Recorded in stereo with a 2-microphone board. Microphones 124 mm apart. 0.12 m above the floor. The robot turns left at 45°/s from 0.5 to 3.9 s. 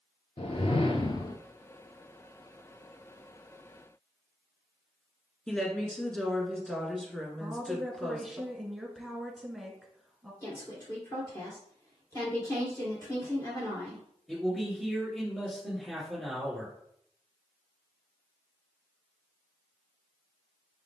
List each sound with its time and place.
0.4 s a whoosh: 75° left, 0.5 m; by 1.4 s 35° left, 0.5 m
5.5 s a woman speaking: 10° left (ahead or behind), 1.1 m
7.4 s a woman speaking: centre (ahead or behind), 1.1 m
10.4 s a woman speaking: 30° left (ahead or behind), 1.9 m
14.3 s a man speaking: centre (ahead or behind), 1.6 m